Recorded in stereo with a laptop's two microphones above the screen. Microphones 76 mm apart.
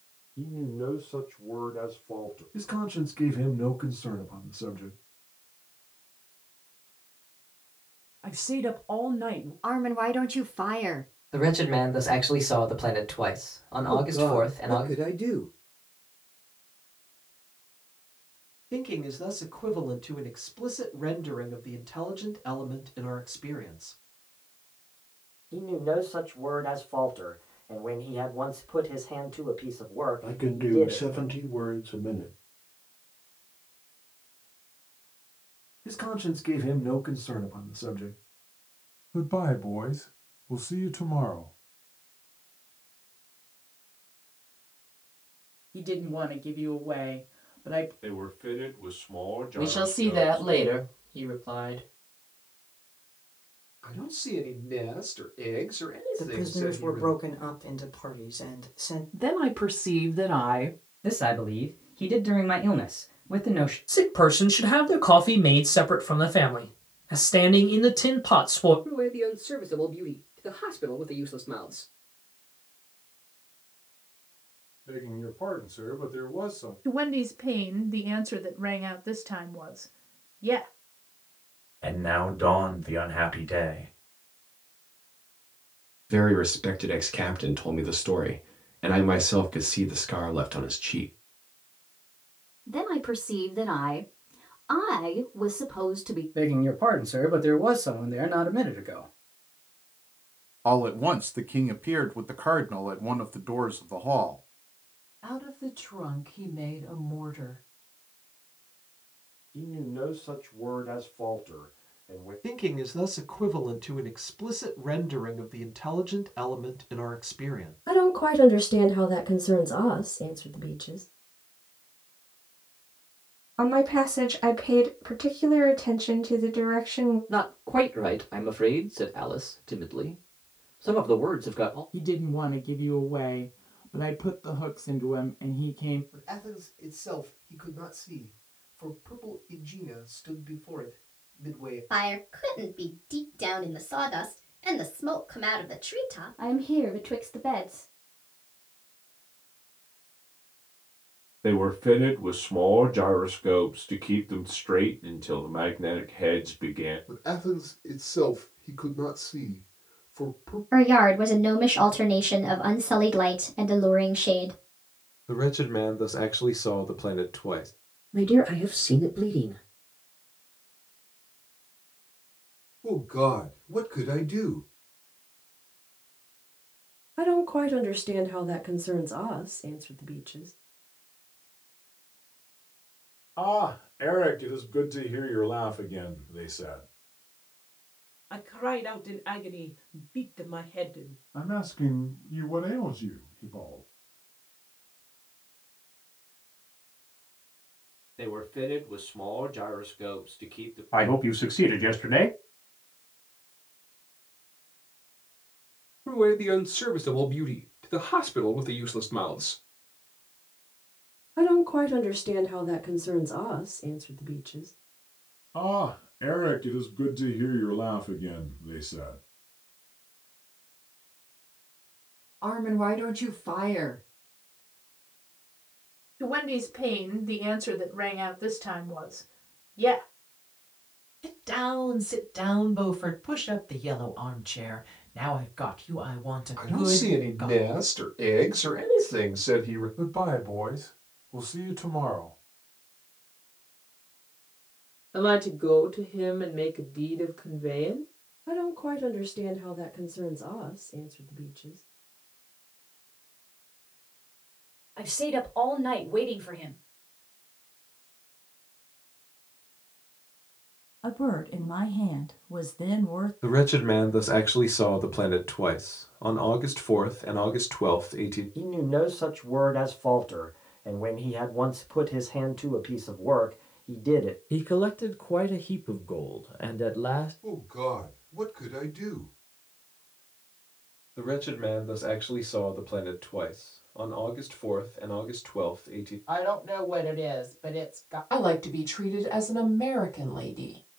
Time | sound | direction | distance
0.4 | a man speaking | 10° right (ahead or behind) | 0.9 m
2.5 | a man speaking | 25° right (ahead or behind) | 1.5 m
8.2 | a woman speaking | 35° right (ahead or behind) | 0.8 m
9.6 | a woman speaking | 10° right (ahead or behind) | 0.5 m
11.3 | a man speaking | 10° right (ahead or behind) | 2.5 m
13.9 | a man speaking | 10° right (ahead or behind) | 1.4 m
18.7 | a man speaking | 5° right (ahead or behind) | 1.7 m
25.5 | a man speaking | 45° right (ahead or behind) | 2 m
30.2 | a man speaking | 25° left (ahead or behind) | 1.2 m
35.9 | a man speaking | 20° left (ahead or behind) | 1.1 m
39.1 | a man speaking | 35° left (ahead or behind) | 0.7 m
45.7 | a woman speaking | 45° right (ahead or behind) | 0.9 m
48.0 | a man speaking | 5° right (ahead or behind) | 2 m
49.6 | a woman speaking | 50° right (ahead or behind) | 1.9 m
53.8 | a man speaking | 20° left (ahead or behind) | 1.3 m
56.2 | a man speaking | 60° left (ahead or behind) | 1.1 m
59.1 | a woman speaking | 25° right (ahead or behind) | 0.6 m
61.0 | a man speaking | 15° right (ahead or behind) | 1.3 m
63.9 | a man speaking | 55° left (ahead or behind) | 0.9 m
68.8 | a man speaking | 20° right (ahead or behind) | 1.8 m
74.9 | a man speaking | 45° left (ahead or behind) | 1.3 m
76.8 | a woman speaking | 40° right (ahead or behind) | 0.6 m
81.8 | a man speaking | 35° right (ahead or behind) | 2.5 m
86.1 | a man speaking | 15° right (ahead or behind) | 0.7 m
92.7 | a woman speaking | 15° right (ahead or behind) | 1.9 m
96.3 | a man speaking | 50° right (ahead or behind) | 0.9 m
100.7 | a man speaking | 25° right (ahead or behind) | 0.5 m
105.2 | a woman speaking | 30° right (ahead or behind) | 2.0 m
109.5 | a man speaking | 5° right (ahead or behind) | 1.8 m
112.4 | a man speaking | 15° right (ahead or behind) | 0.9 m
117.9 | a woman speaking | 65° left (ahead or behind) | 1.4 m
123.6 | a woman speaking | 55° right (ahead or behind) | 1.3 m
127.3 | a man speaking | 10° right (ahead or behind) | 1.8 m
131.9 | a woman speaking | 55° left (ahead or behind) | 0.9 m
136.1 | a man speaking | 45° right (ahead or behind) | 2.5 m
141.9 | a woman speaking | 25° right (ahead or behind) | 2.5 m
146.4 | a woman speaking | 10° right (ahead or behind) | 0.9 m
151.4 | a man speaking | 50° right (ahead or behind) | 0.8 m
157.1 | a man speaking | 45° left (ahead or behind) | 1.1 m
160.7 | a woman speaking | 15° right (ahead or behind) | 1.3 m
165.3 | a man speaking | 50° left (ahead or behind) | 0.7 m
168.1 | a man speaking | 20° right (ahead or behind) | 1.8 m
172.8 | a man speaking | 25° right (ahead or behind) | 2 m
177.2 | a woman speaking | 25° right (ahead or behind) | 0.8 m
183.4 | a man speaking | 40° left (ahead or behind) | 1.1 m
188.3 | a woman speaking | 15° left (ahead or behind) | 1.0 m
191.3 | a man speaking | 50° left (ahead or behind) | 1.2 m
198.2 | a man speaking | 50° right (ahead or behind) | 2.5 m
200.9 | a man speaking | 55° left (ahead or behind) | 1.4 m
206.1 | a man speaking | 20° left (ahead or behind) | 0.8 m
211.4 | a woman speaking | 25° right (ahead or behind) | 1.9 m
215.5 | a man speaking | 75° left (ahead or behind) | 1.4 m
222.4 | a woman speaking | 5° right (ahead or behind) | 1.3 m
226.2 | a woman speaking | 40° right (ahead or behind) | 1.7 m
231.2 | a woman speaking | 5° right (ahead or behind) | 2.5 m
236.6 | a man speaking | 45° right (ahead or behind) | 1.7 m
240.0 | a man speaking | 40° right (ahead or behind) | 1.5 m
245.1 | a woman speaking | 15° right (ahead or behind) | 1.3 m
248.5 | a woman speaking | 20° right (ahead or behind) | 1.5 m
255.0 | a woman speaking | 10° right (ahead or behind) | 2.5 m
261.0 | a woman speaking | 75° left (ahead or behind) | 0.9 m
263.4 | a man speaking | 35° left (ahead or behind) | 0.7 m
268.6 | a man speaking | 5° right (ahead or behind) | 1.3 m
274.5 | a man speaking | 25° left (ahead or behind) | 0.6 m
277.4 | a man speaking | 5° right (ahead or behind) | 2.5 m
281.2 | a man speaking | 15° left (ahead or behind) | 1.1 m
286.3 | a woman speaking | 25° right (ahead or behind) | 2.5 m
288.3 | a woman speaking | 30° left (ahead or behind) | 1.4 m